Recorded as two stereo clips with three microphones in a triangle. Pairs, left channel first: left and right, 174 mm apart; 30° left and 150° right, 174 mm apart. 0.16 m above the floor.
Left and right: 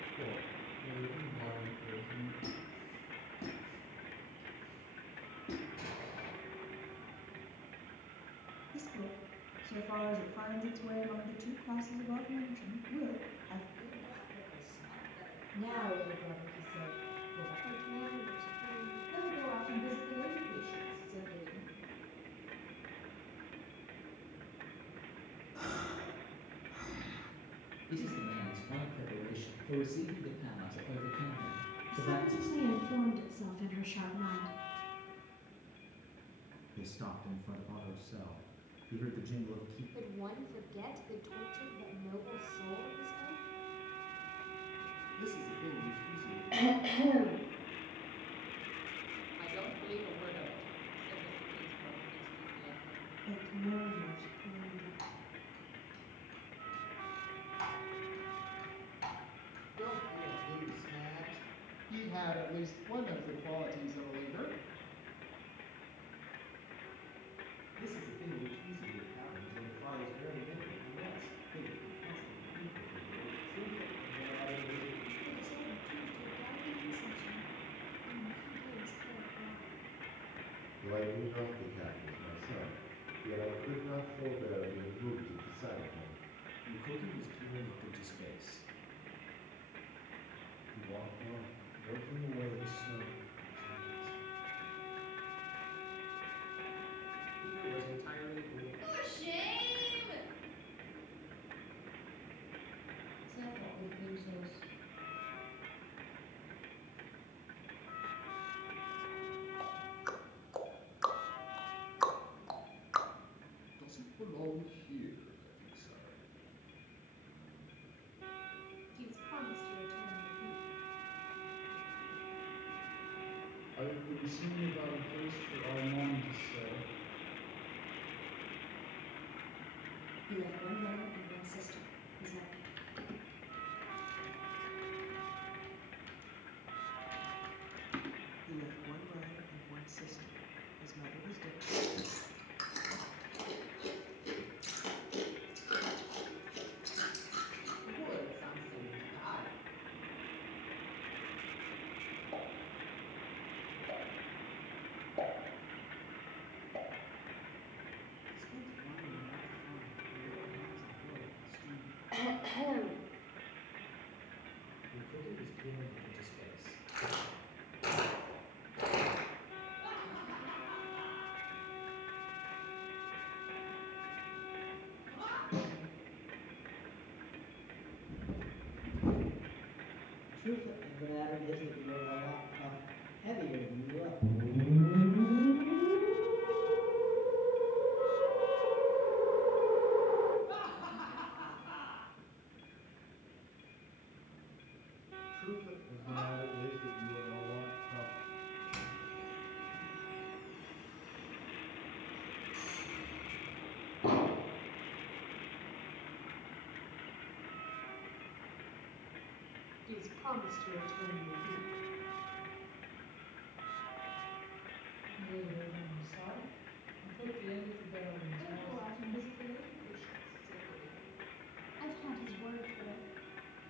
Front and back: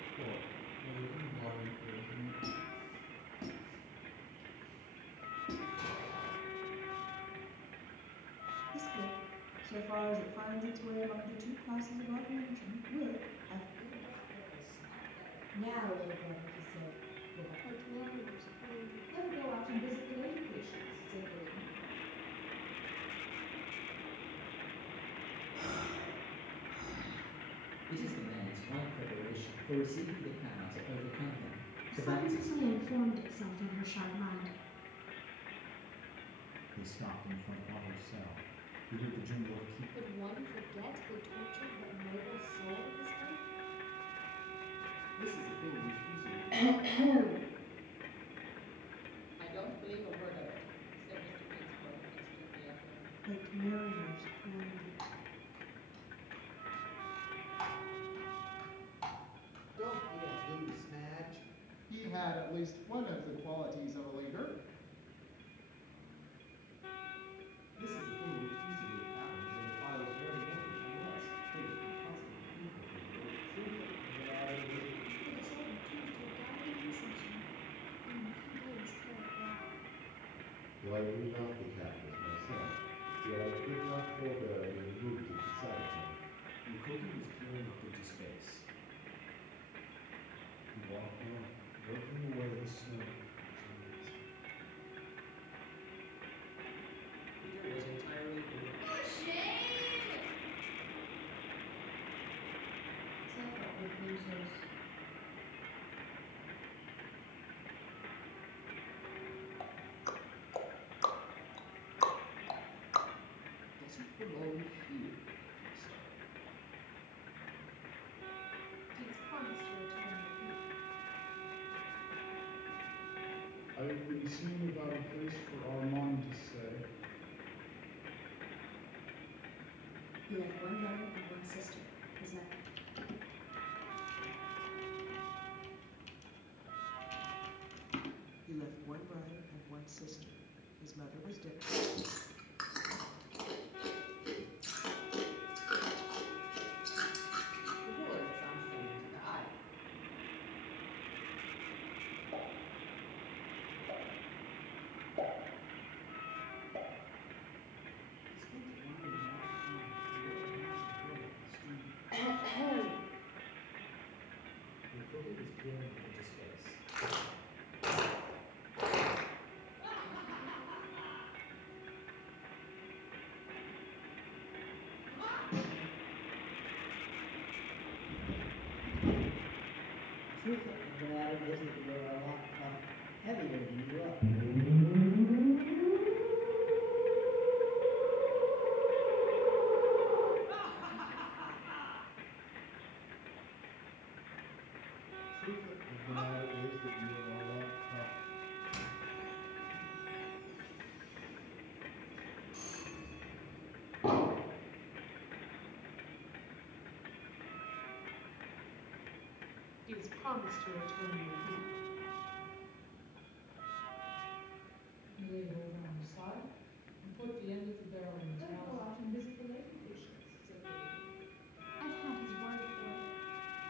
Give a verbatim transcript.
This clip, so far as it finds its way among the two classes above mentioned, will, as now, everybody, he said, with a height manner of supreme, let me go out and visit the lady patients, said Aidan. It is the man's one preparation for receiving the power to overcome them. The fact suddenly formed itself in her sharp mind. They stopped in front of Otto's cell. He heard the jingle of keys. Could one forget the tortured but noble soul of this man? This is the thing which easily... I don't believe a word of it, said Mister Ginsburg enthusiastically. Eight mariners playing the... Don't get gobsmacked. He had at least one of the qualities of a leader. This is a thing which easily happens, and it follows very naturally from us. They would be constantly inculcated, simple, matter. It is all accused of doubting decency. And Hughes said that. Though I knew not the captive myself, yet I could not forbear being moved at the sight of him. Mukoki was peering up into space. He walked on, working away the snow with his hands. Peter was entirely over. For shame! Seth thought with Bezos. Does it belong here, Nafisa? Please promise to return the key. I have been seeing about a place for Armand to stay. He left one brother and one sister, his nephew. He left one brother and one sister. His mother was dead. Would something die? He spent it wandering about the farm, the lower halves of the road with the stream. Mukoki was peering up into space. Truth of the matter is that you're a lot uh, heavier than you look. Truth of the matter is that you are a lot tough. Please promise to return your key. He laid it over on his side and put the end of the barrel in his mouth. Go out and visit the lady patients, said Aidan. I've had his word for it.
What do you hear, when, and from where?
0.2 s a man speaking: 170° right, 3 m
2.4 s a squeak: 140° left, 3 m
5.8 s an explosion: 80° left, 3 m
8.7 s a woman speaking: 155° left, 1.2 m
13.8 s a woman speaking: 5° right, 2.5 m
15.5 s a woman speaking: 140° right, 1.5 m
17.6 s a woman speaking: 5° right, 1.2 m
19.1 s a woman speaking: 165° left, 4 m
25.6 s a gasp: 175° left, 1.1 m
27.9 s a man speaking: 105° left, 2 m
31.9 s a woman speaking: 90° left, 1.6 m
36.8 s a man speaking: 155° right, 2 m
39.9 s a woman speaking: 140° right, 1.1 m
45.2 s a man speaking: 100° left, 1.4 m
46.5 s throat clearing: 175° right, 2.5 m
49.4 s a woman speaking: straight ahead, 1.5 m
53.3 s a woman speaking: 30° right, 1.4 m
55.0 s typing on a keyboard: 115° left, 2.5 m
59.8 s a woman speaking: 120° left, 3 m
61.9 s a woman speaking: 60° left, 1.3 m
67.8 s a man speaking: 85° left, 3 m
73.4 s a man speaking: 160° left, 3.5 m
75.2 s a woman speaking: 55° left, 2.5 m
80.8 s a man speaking: 165° left, 1.8 m
86.7 s a man speaking: 95° left, 1.2 m
90.7 s a man speaking: 175° left, 4 m
97.4 s a man speaking: 20° left, 1.5 m
98.8 s a shout: straight behind, 4 m
103.3 s a woman speaking: 80° left, 3 m
109.6 s ticking: 5° right, 0.5 m
113.8 s a man speaking: 70° left, 1.3 m
119.0 s a woman speaking: 120° right, 1.7 m
123.8 s a man speaking: 55° left, 3 m
130.3 s a woman speaking: 65° left, 2.0 m
132.5 s typing on a keyboard: 15° right, 0.5 m
138.5 s a woman speaking: 125° left, 1.0 m
141.6 s chewing: 115° left, 1.4 m
147.8 s a woman speaking: 30° left, 2 m
152.3 s a pop: straight behind, 1.1 m
158.3 s a man speaking: 150° left, 2.5 m
162.1 s throat clearing: straight ahead, 1.5 m
164.9 s a man speaking: 70° left, 3 m
166.9 s a crack: 120° left, 3 m
169.8 s laughter: 150° left, 4 m
175.5 s a snare drum: 135° left, 2.5 m
177.5 s breathing: 160° left, 1.1 m
180.3 s a man speaking: 50° left, 2.0 m
184.2 s a whoosh: 120° right, 1.1 m
190.5 s laughter: 140° left, 2.0 m
195.2 s a man speaking: 15° right, 1.6 m
198.7 s a doorbell: 170° right, 1.9 m
204.0 s an explosion: 80° left, 2.5 m
209.9 s a woman speaking: 70° right, 1.0 m
215.2 s a woman speaking: 50° left, 3.5 m
218.4 s a woman speaking: 5° left, 1.7 m
221.8 s a woman speaking: 130° left, 1.4 m